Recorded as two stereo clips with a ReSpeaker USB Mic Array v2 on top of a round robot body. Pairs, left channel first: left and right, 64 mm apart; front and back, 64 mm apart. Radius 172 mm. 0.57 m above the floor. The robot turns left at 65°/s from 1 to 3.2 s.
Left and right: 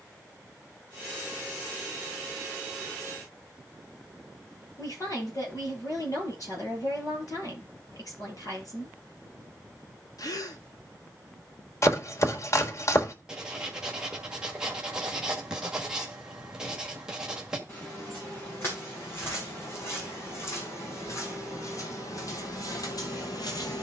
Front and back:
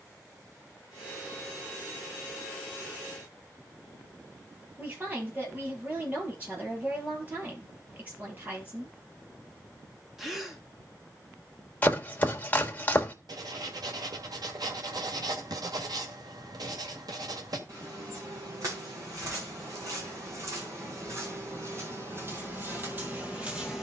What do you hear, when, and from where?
4.8 s a woman speaking: 115° left, 9 m
10.2 s a gasp: 95° left, 1.8 m
11.8 s chopping: 60° left, 1.7 m
13.3 s writing: 170° right, 1.7 m
17.7 s footsteps: 145° left, 4.5 m; by 23.8 s 95° left, 1.2 m